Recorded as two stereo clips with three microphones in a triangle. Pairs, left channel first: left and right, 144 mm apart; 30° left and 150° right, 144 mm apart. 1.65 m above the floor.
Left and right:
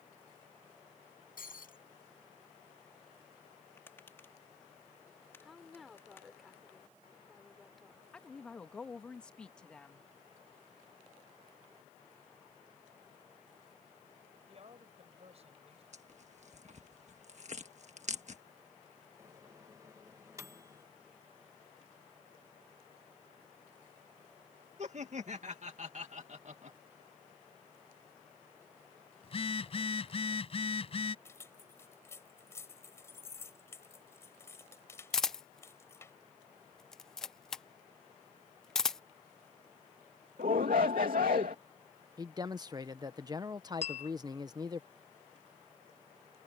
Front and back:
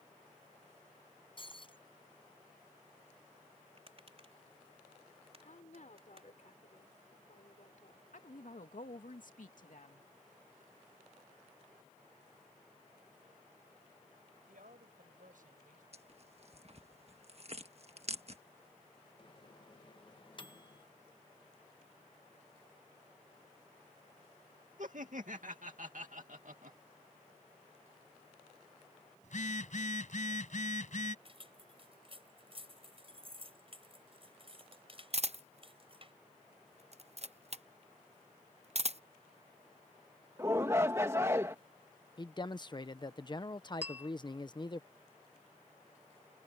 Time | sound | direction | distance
1.4 | breaking glass | 80° left | ?
3.8 | tapping | 165° left | ?
5.4 | a woman speaking | straight ahead | ?
8.1 | a woman speaking | 5° left | ?
14.5 | a woman speaking | 135° right | ?
15.9 | tearing paper | 115° right | ?
19.2 | a microwave | 25° right | ?
24.8 | laughter | 125° right | ?
29.2 | a phone buzzing | 50° left | ?
31.2 | keys jangling | 160° left | ?
35.1 | a camera shutter | 175° left | ?
40.4 | a shout | 80° right | ?
42.2 | a man speaking | 30° right | ?
43.8 | a bell | 130° left | ?